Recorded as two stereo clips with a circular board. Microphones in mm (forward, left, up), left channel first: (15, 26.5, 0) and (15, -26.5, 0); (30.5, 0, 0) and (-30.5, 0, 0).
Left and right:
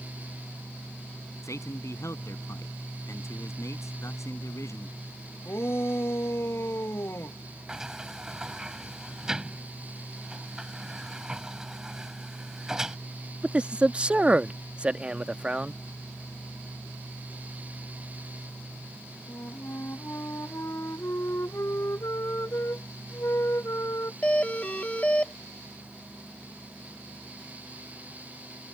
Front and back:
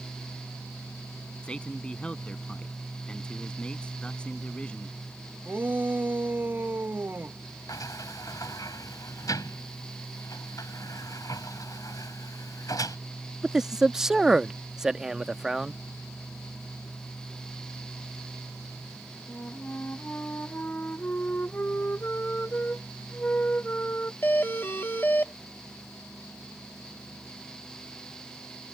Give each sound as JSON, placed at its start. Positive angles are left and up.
{"t": 1.4, "sound": "a man speaking", "azimuth_deg": 70}
{"t": 5.5, "sound": "a shout", "azimuth_deg": 120}
{"t": 7.7, "sound": "a sliding door", "azimuth_deg": -10}
{"t": 13.4, "sound": "a man speaking", "azimuth_deg": -115}
{"t": 19.3, "sound": "a flute", "azimuth_deg": 60}
{"t": 24.2, "sound": "a doorbell", "azimuth_deg": 40}